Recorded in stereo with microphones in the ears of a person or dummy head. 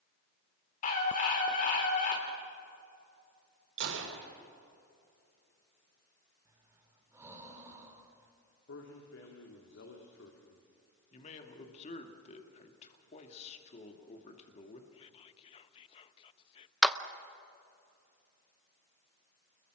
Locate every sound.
0.8 s a scream: 40° left (ahead or behind), 4.5 m
3.8 s a gunshot: 75° right (ahead or behind), 3.5 m
6.5 s breathing: 15° right (ahead or behind), 3.5 m
8.7 s a man speaking: 60° left (ahead or behind), 3 m
11.1 s a man speaking: 40° left (ahead or behind), 2.5 m
14.9 s whispering: 30° left (ahead or behind), 0.8 m
16.8 s a clap: centre (ahead or behind), 0.7 m